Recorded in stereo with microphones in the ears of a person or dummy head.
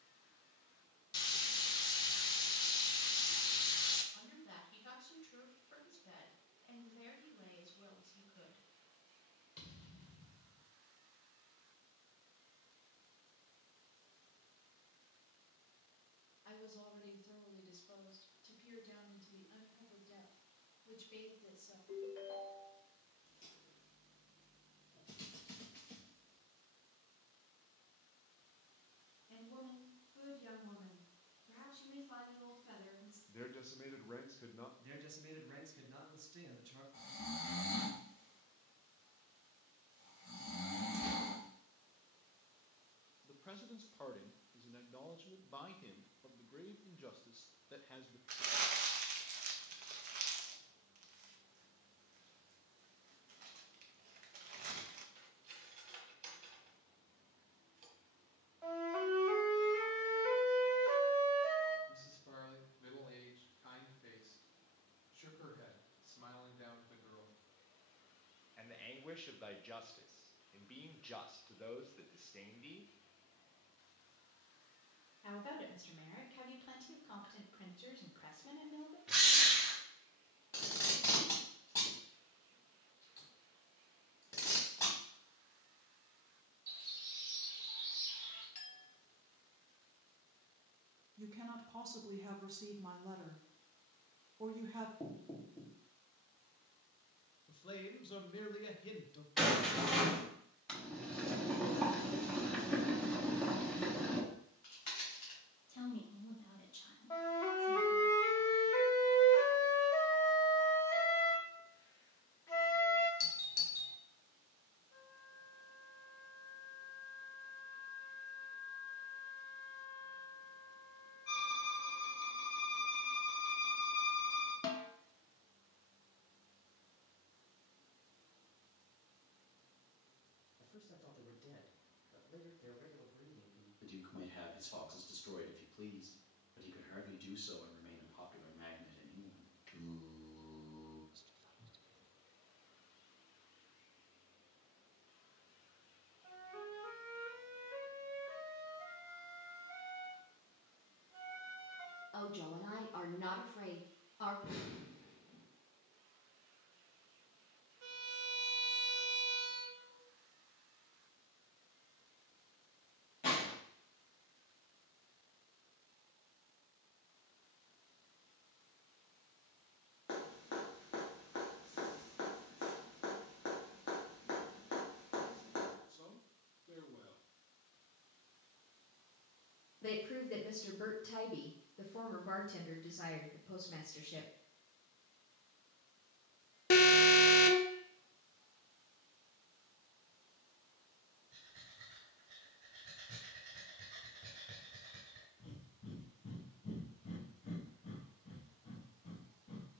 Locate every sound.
1.1 s frying: 25° left (ahead or behind), 0.6 m
4.1 s a woman speaking: 45° left (ahead or behind), 2 m
9.6 s a thud: 45° left (ahead or behind), 1.7 m
16.4 s a woman speaking: 80° left, 2.5 m
21.9 s a ringtone: 70° left (ahead or behind), 0.9 m
23.2 s footsteps: 40° left (ahead or behind), 1.6 m; by 26.4 s 5° left (ahead or behind), 1.6 m
29.3 s a woman speaking: 80° left, 1.7 m
33.3 s a man speaking: 15° left (ahead or behind), 0.6 m
34.8 s a man speaking: 60° right (ahead or behind), 1.1 m
36.9 s snoring: 45° left (ahead or behind), 1.9 m
40.9 s tearing paper: 35° right (ahead or behind), 1.0 m
43.2 s a man speaking: 5° left (ahead or behind), 0.5 m
48.3 s crumpling: 45° right (ahead or behind), 0.5 m
55.1 s cutlery clinking: 40° right (ahead or behind), 1.2 m
58.6 s a flute: 10° right (ahead or behind), 0.7 m
61.9 s a man speaking: 60° left (ahead or behind), 1.7 m
68.6 s a man speaking: centre (ahead or behind), 0.6 m
75.2 s a woman speaking: 25° left (ahead or behind), 1.2 m
79.1 s a drill: 5° right (ahead or behind), 1.2 m
80.5 s tape being pulled: 15° left (ahead or behind), 1.6 m
86.7 s a bird: 20° right (ahead or behind), 1.7 m
88.5 s a clink: 35° left (ahead or behind), 1.1 m
91.2 s a woman speaking: 20° right (ahead or behind), 0.6 m
95.0 s knocking: 15° left (ahead or behind), 1.2 m
97.5 s a man speaking: 25° left (ahead or behind), 0.6 m
99.4 s a rattle: centre (ahead or behind), 1.6 m
100.7 s boiling: 5° left (ahead or behind), 1.3 m
104.3 s a crack: 40° left (ahead or behind), 1.8 m
105.7 s a woman speaking: 70° left (ahead or behind), 1.0 m
107.1 s a flute: 15° left (ahead or behind), 0.9 m
113.2 s a doorbell: 40° left (ahead or behind), 1.1 m
114.9 s a flute: 70° left (ahead or behind), 0.8 m
121.3 s a violin: 55° left (ahead or behind), 0.9 m
124.6 s a snare drum: 20° left (ahead or behind), 0.6 m
130.6 s a man speaking: 60° left (ahead or behind), 1.5 m
133.8 s a man speaking: 55° left (ahead or behind), 2 m
139.7 s singing: 35° left (ahead or behind), 1.0 m
141.1 s whispering: 25° right (ahead or behind), 0.6 m
146.2 s a flute: 10° right (ahead or behind), 0.9 m
152.1 s a woman speaking: 45° left (ahead or behind), 0.9 m
154.4 s an explosion: 60° left (ahead or behind), 1.9 m
157.8 s a violin: 75° right (ahead or behind), 0.6 m
163.2 s a gunshot: 45° left (ahead or behind), 1.8 m
170.1 s dripping: 60° left (ahead or behind), 1.6 m
175.8 s a man speaking: 70° left (ahead or behind), 1.9 m
179.8 s a woman speaking: 45° left (ahead or behind), 0.7 m
186.7 s an alarm: 45° left (ahead or behind), 0.6 m
191.3 s breathing: 40° right (ahead or behind), 1.4 m
195.4 s breathing: 35° left (ahead or behind), 0.8 m